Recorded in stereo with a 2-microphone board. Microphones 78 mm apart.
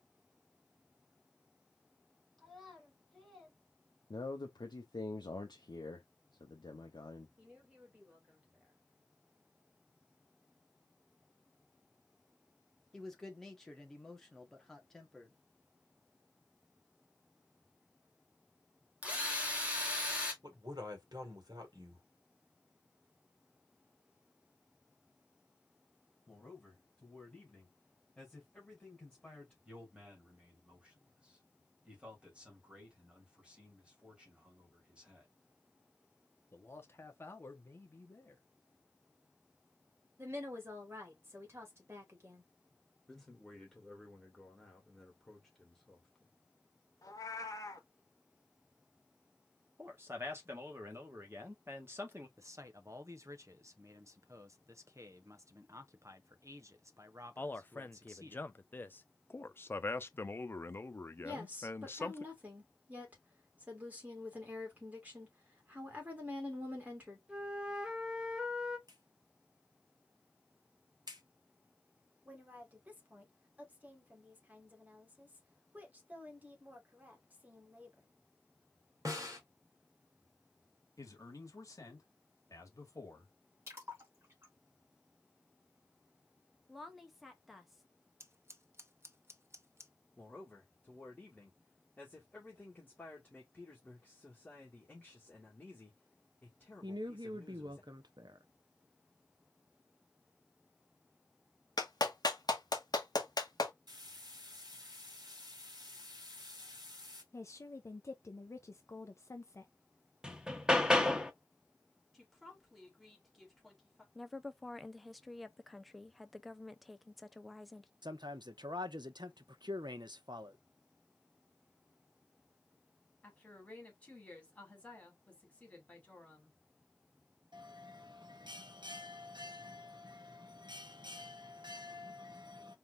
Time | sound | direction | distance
2.4 | a child speaking | 5° left (ahead or behind) | 3.5 m
4.1 | a man speaking | 75° left (ahead or behind) | 0.8 m
7.4 | a woman speaking | 15° right (ahead or behind) | 2.5 m
12.9 | a man speaking | 5° left (ahead or behind) | 1.5 m
19.0 | a drill | 20° right (ahead or behind) | 2 m
20.4 | a man speaking | 60° right (ahead or behind) | 2 m
26.3 | a man speaking | 15° left (ahead or behind) | 2.5 m
29.6 | a man speaking | 15° right (ahead or behind) | 3 m
36.5 | a man speaking | 30° left (ahead or behind) | 1.1 m
40.2 | a woman speaking | 35° right (ahead or behind) | 2 m
43.1 | a man speaking | 5° left (ahead or behind) | 2.5 m
47.0 | a cat meowing | 50° left (ahead or behind) | 1.1 m
49.8 | a man speaking | 35° right (ahead or behind) | 1.6 m
52.4 | a man speaking | 45° right (ahead or behind) | 0.8 m
57.4 | a man speaking | 25° left (ahead or behind) | 0.6 m
59.3 | a man speaking | 30° left (ahead or behind) | 0.6 m
61.2 | a woman speaking | 20° right (ahead or behind) | 3 m
67.3 | a flute | 10° right (ahead or behind) | 1.0 m
68.9 | a clap | 65° right (ahead or behind) | 1.4 m
72.2 | a woman speaking | 25° right (ahead or behind) | 1.9 m
79.0 | a snare drum | 45° right (ahead or behind) | 2.5 m
81.0 | a man speaking | 45° left (ahead or behind) | 1.8 m
83.7 | a splash | 35° right (ahead or behind) | 2.5 m
86.7 | a woman speaking | centre (ahead or behind) | 0.8 m
88.2 | scissors | 35° right (ahead or behind) | 0.7 m
90.2 | a man speaking | 15° left (ahead or behind) | 2 m
96.8 | a woman speaking | 75° right (ahead or behind) | 0.5 m
101.8 | a clap | 60° left (ahead or behind) | 1.3 m
103.9 | frying | 65° right (ahead or behind) | 2 m
107.3 | a woman speaking | 40° left (ahead or behind) | 0.6 m
110.2 | hammering | 10° right (ahead or behind) | 0.8 m
112.1 | a woman speaking | centre (ahead or behind) | 3 m
114.2 | a woman speaking | centre (ahead or behind) | 0.6 m
118.0 | a man speaking | 75° right (ahead or behind) | 0.7 m
123.2 | a woman speaking | 15° left (ahead or behind) | 2.5 m
127.5 | a bell | 80° right | 0.8 m